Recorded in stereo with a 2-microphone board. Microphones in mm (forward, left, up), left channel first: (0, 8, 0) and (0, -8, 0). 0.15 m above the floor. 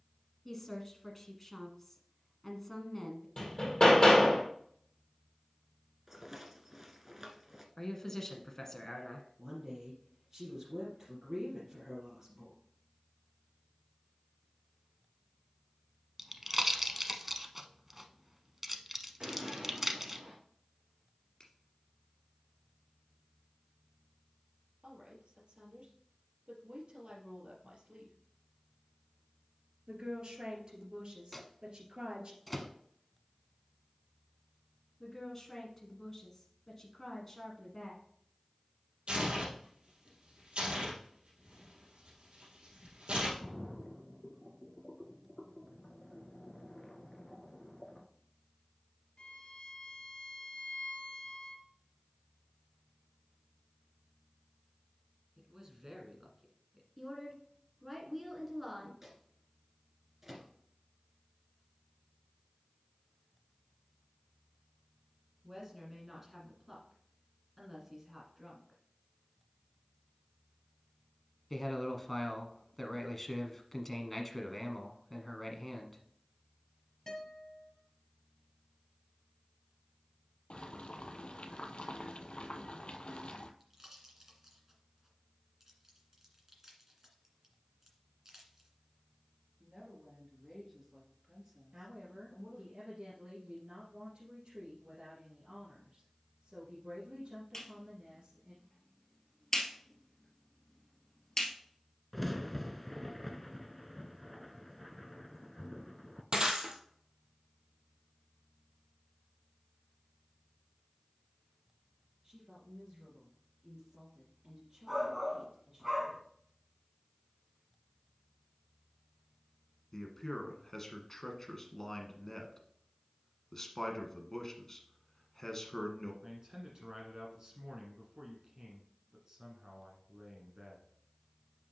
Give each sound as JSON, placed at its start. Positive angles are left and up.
{"t": 0.5, "sound": "a woman speaking", "side_deg": 10, "distance_m": 1.2}
{"t": 3.4, "sound": "hammering", "side_deg": 30, "distance_m": 2.5}
{"t": 6.1, "sound": "a rattle", "side_deg": -20, "distance_m": 1.2}
{"t": 7.8, "sound": "a man speaking", "side_deg": 25, "distance_m": 1.2}
{"t": 9.4, "sound": "a woman speaking", "side_deg": -35, "distance_m": 2.5}
{"t": 16.2, "sound": "a pop", "side_deg": -15, "distance_m": 0.7}
{"t": 19.2, "sound": "an explosion", "side_deg": -70, "distance_m": 2.0}
{"t": 21.4, "sound": "a finger snap", "side_deg": 45, "distance_m": 1.7}
{"t": 24.8, "sound": "a woman speaking", "side_deg": -70, "distance_m": 3.0}
{"t": 29.9, "sound": "a woman speaking", "side_deg": -50, "distance_m": 2.5}
{"t": 31.3, "sound": "a microwave", "side_deg": 5, "distance_m": 0.8}
{"t": 35.0, "sound": "a woman speaking", "side_deg": 15, "distance_m": 1.3}
{"t": 39.1, "sound": "tearing paper", "side_deg": -70, "distance_m": 3.0}
{"t": 43.4, "sound": "a splash", "side_deg": 25, "distance_m": 1.3}
{"t": 49.2, "sound": "a violin", "side_deg": 60, "distance_m": 1.1}
{"t": 55.4, "sound": "a man speaking", "side_deg": -30, "distance_m": 2.0}
{"t": 57.0, "sound": "a woman speaking", "side_deg": -5, "distance_m": 2.0}
{"t": 59.0, "sound": "a microwave", "side_deg": -20, "distance_m": 1.9}
{"t": 65.4, "sound": "a woman speaking", "side_deg": -15, "distance_m": 1.9}
{"t": 71.5, "sound": "a man speaking", "side_deg": 10, "distance_m": 1.1}
{"t": 77.1, "sound": "a guitar", "side_deg": 25, "distance_m": 3.5}
{"t": 80.5, "sound": "boiling", "side_deg": 70, "distance_m": 0.7}
{"t": 83.6, "sound": "a pop", "side_deg": -25, "distance_m": 1.9}
{"t": 89.6, "sound": "a woman speaking", "side_deg": -20, "distance_m": 2.5}
{"t": 91.7, "sound": "a woman speaking", "side_deg": -60, "distance_m": 2.5}
{"t": 97.5, "sound": "a clap", "side_deg": 25, "distance_m": 2.0}
{"t": 102.1, "sound": "a crack", "side_deg": 5, "distance_m": 0.6}
{"t": 106.3, "sound": "breaking glass", "side_deg": -45, "distance_m": 1.6}
{"t": 112.2, "sound": "a woman speaking", "side_deg": -40, "distance_m": 3.0}
{"t": 114.9, "sound": "a shout", "side_deg": -10, "distance_m": 1.1}
{"t": 119.9, "sound": "a man speaking", "side_deg": 20, "distance_m": 1.4}
{"t": 126.2, "sound": "a man speaking", "side_deg": -35, "distance_m": 1.5}